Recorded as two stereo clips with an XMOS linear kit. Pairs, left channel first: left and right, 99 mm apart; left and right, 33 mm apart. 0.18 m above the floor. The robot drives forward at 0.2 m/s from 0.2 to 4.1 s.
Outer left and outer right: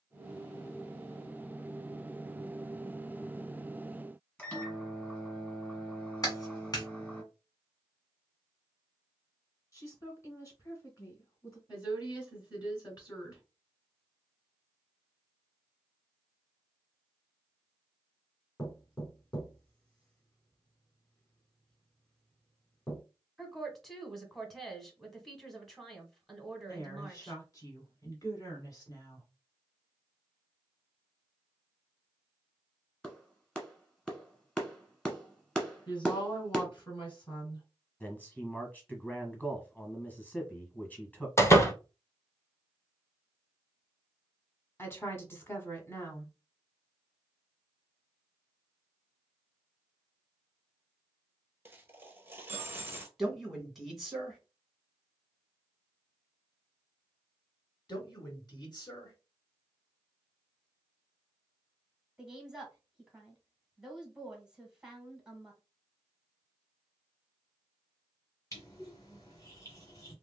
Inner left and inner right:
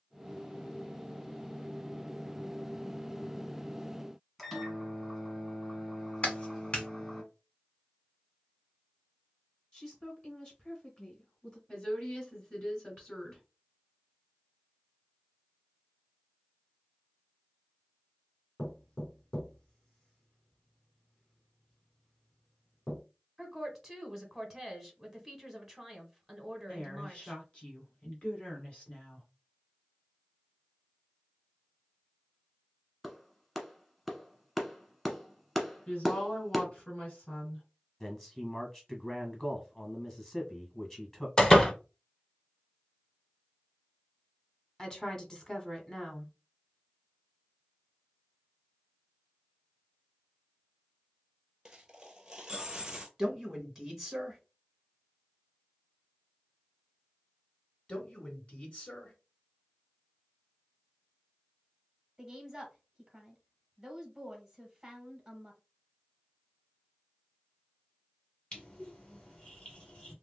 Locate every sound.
4.4 s a microwave: 10° left (ahead or behind), 1.2 m
6.2 s a clap: 40° left (ahead or behind), 1.4 m
9.7 s a woman speaking: 30° left (ahead or behind), 1.3 m
11.7 s a woman speaking: 40° left (ahead or behind), 2 m
18.6 s knocking: 10° left (ahead or behind), 2 m
23.4 s a woman speaking: centre (ahead or behind), 1.0 m
26.7 s a woman speaking: 35° left (ahead or behind), 1.7 m
33.0 s a clap: 5° left (ahead or behind), 1.0 m
35.9 s a woman speaking: 50° left (ahead or behind), 2.5 m
38.0 s a man speaking: 15° left (ahead or behind), 1.3 m
41.4 s a door slam: 25° left (ahead or behind), 0.8 m
44.8 s a woman speaking: 25° left (ahead or behind), 1.1 m
51.6 s a dropped coin: 20° right (ahead or behind), 1.0 m
53.2 s a man speaking: centre (ahead or behind), 1.4 m
57.9 s a man speaking: 45° left (ahead or behind), 1.7 m
62.2 s a woman speaking: 10° right (ahead or behind), 1.3 m
68.5 s crushing: 30° left (ahead or behind), 1.9 m